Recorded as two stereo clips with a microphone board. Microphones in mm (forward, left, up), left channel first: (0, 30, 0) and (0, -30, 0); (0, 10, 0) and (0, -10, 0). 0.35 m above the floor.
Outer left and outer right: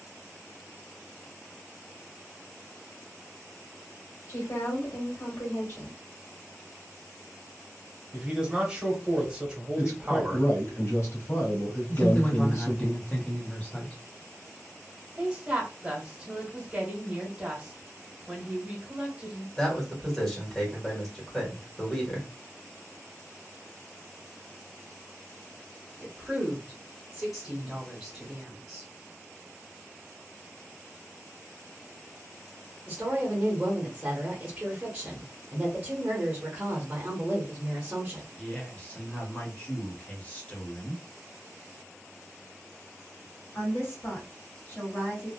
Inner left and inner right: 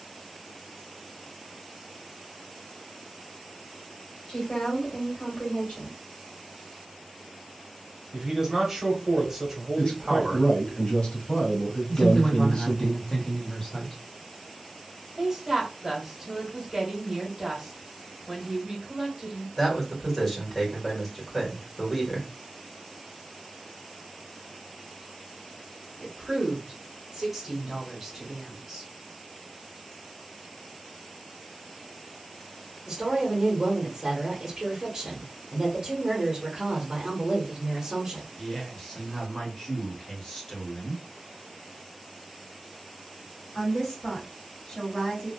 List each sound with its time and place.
4.3 s a woman speaking: 50° left (ahead or behind), 1.5 m
8.1 s a man speaking: 15° right (ahead or behind), 1.2 m
9.8 s a man speaking: 50° left (ahead or behind), 1.5 m
11.9 s a man speaking: 20° left (ahead or behind), 0.9 m
15.2 s a woman speaking: 20° right (ahead or behind), 1.3 m
19.6 s a man speaking: 15° left (ahead or behind), 1.3 m
26.0 s a woman speaking: 15° right (ahead or behind), 1.1 m
32.9 s a woman speaking: 20° right (ahead or behind), 1.2 m
38.4 s a woman speaking: 25° left (ahead or behind), 1.1 m
43.5 s a woman speaking: 40° left (ahead or behind), 1.8 m